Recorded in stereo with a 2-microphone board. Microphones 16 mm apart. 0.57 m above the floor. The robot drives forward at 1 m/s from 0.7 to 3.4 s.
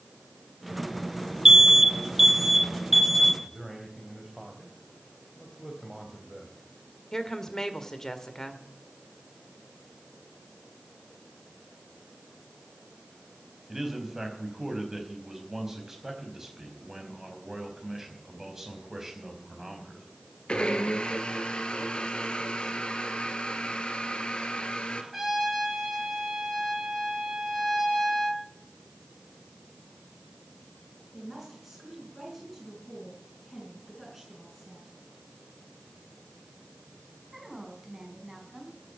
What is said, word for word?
Is there anything in his pocket? Let's lift him onto the bed. Here comes Mabel, said Jessica. It is in fact recorded that he was once expected to speak when on a royal commission about some question of chronometers. They must have screamed right into the wall, Henry, the Dutch dog said. Oh, demanded Malcolm.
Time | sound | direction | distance
1.4 | an alarm | 30° right (ahead or behind) | 0.5 m
3.5 | a man speaking | centre (ahead or behind) | 3 m
7.1 | a woman speaking | 30° left (ahead or behind) | 2 m
13.7 | a man speaking | 20° right (ahead or behind) | 4.5 m
20.5 | a blender | 75° left (ahead or behind) | 2 m
25.1 | a trumpet | 10° right (ahead or behind) | 9 m
31.1 | a woman speaking | centre (ahead or behind) | 6 m
37.3 | a woman speaking | 15° right (ahead or behind) | 5.5 m